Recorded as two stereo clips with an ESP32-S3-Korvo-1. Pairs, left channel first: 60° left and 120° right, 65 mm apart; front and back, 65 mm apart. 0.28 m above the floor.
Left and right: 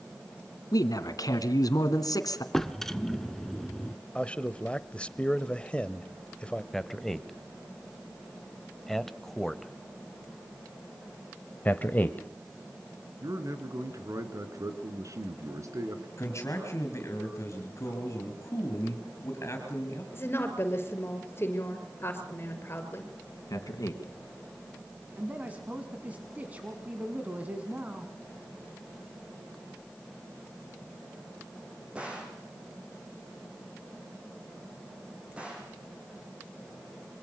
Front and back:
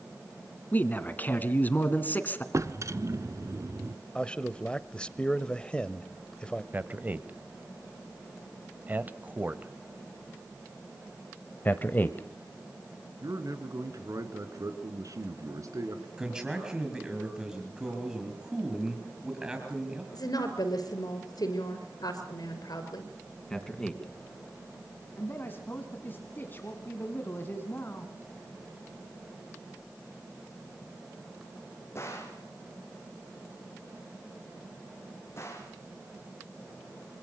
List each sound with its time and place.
0.7 s a man speaking: 60° left, 2.5 m
2.5 s a drawer: 145° left, 1.3 m
4.2 s a man speaking: 35° left, 0.9 m
6.7 s a man speaking: 145° left, 1.2 m
11.7 s a man speaking: 25° left, 1.0 m
13.2 s a man speaking: 150° right, 3 m
16.2 s a man speaking: 105° left, 5.5 m
20.1 s a woman speaking: 5° left, 5.5 m
23.5 s a man speaking: 80° left, 3.5 m
25.2 s a man speaking: 55° right, 2.5 m
31.9 s a gunshot: 50° right, 6 m